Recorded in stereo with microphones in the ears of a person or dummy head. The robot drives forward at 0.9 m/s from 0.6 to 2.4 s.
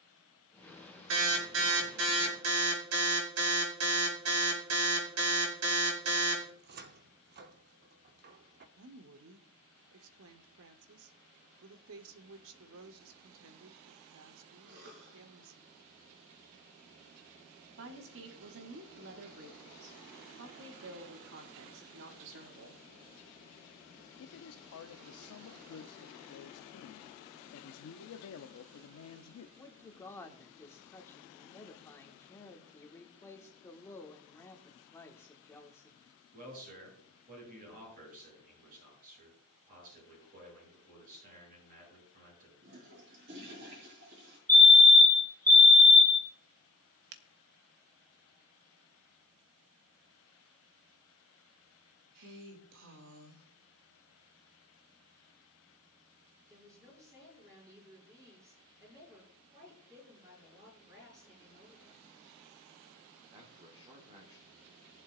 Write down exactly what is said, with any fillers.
"Unwoody!" exclaimed Frances, with a face in which the roses contended for the mastery over the paleness. By his feet was a neat leather breecase, properly filled with contents not discernible. "If it is part of the sum of goods he carries in, that is newly available for the man's use—" "Would to God that this touching and edifying charity replaced the low and rampant vice of jealousy!" "Well, sir, what have you to offer?" said the English officer, positively quailing before the stern and madly peremptory. "Hey, Paul." "There was no sand around either of these, and they were quite hidden by the long grass hanging over them." "After a sharp action."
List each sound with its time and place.
1.1 s an alarm: 70° right (ahead or behind), 5 m; by 6.4 s 80° right, 5 m
6.5 s a cupboard door: 50° right (ahead or behind), 0.8 m
8.8 s a woman speaking: 70° right (ahead or behind), 0.9 m
14.7 s a cough: 55° right (ahead or behind), 2.5 m
17.7 s a woman speaking: 60° right (ahead or behind), 1.4 m
24.2 s a man speaking: 70° left (ahead or behind), 0.6 m
29.6 s a man speaking: 10° left (ahead or behind), 1.4 m
36.3 s a man speaking: 40° right (ahead or behind), 7.5 m
42.6 s a toilet flushing: 55° right (ahead or behind), 6.5 m
44.5 s a fire alarm: 10° left (ahead or behind), 2 m
47.1 s a finger snap: 65° right (ahead or behind), 0.7 m
52.1 s a woman speaking: 65° right (ahead or behind), 2.5 m
56.5 s a woman speaking: 15° right (ahead or behind), 6 m
63.3 s a man speaking: 30° right (ahead or behind), 1.7 m